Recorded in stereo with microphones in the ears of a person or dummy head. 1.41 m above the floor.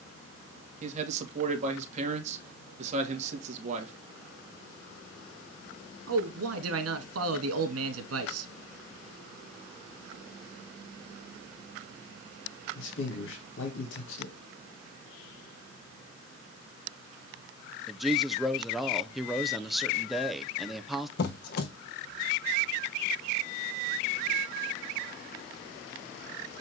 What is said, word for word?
He's had it supported by his parents. Beside him sits his wife. Oh, why did I not follow the old man's advice? His fingers lightly touched it. If Jesus rose at all, he rose on a certain day, and the apostles...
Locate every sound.
0.8 s a man speaking: 45° right (ahead or behind), 2.5 m
6.1 s a man speaking: 85° right, 2 m
12.8 s a man speaking: 70° left (ahead or behind), 3 m
17.9 s a woman speaking: 5° right (ahead or behind), 1.0 m
21.2 s a squeak: 60° left (ahead or behind), 0.9 m